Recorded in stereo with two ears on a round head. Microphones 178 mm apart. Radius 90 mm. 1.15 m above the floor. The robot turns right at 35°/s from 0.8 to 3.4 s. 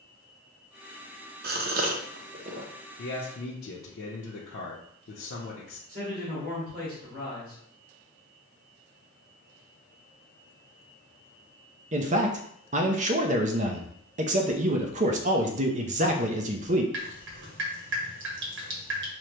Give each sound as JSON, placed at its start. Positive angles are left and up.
{"t": 1.4, "sound": "a gasp", "side_deg": -50, "distance_m": 0.7}
{"t": 3.0, "sound": "a man speaking", "side_deg": 65, "distance_m": 0.7}
{"t": 5.9, "sound": "a man speaking", "side_deg": -45, "distance_m": 2.5}
{"t": 11.9, "sound": "a man speaking", "side_deg": -40, "distance_m": 0.6}
{"t": 16.9, "sound": "dripping", "side_deg": -65, "distance_m": 1.2}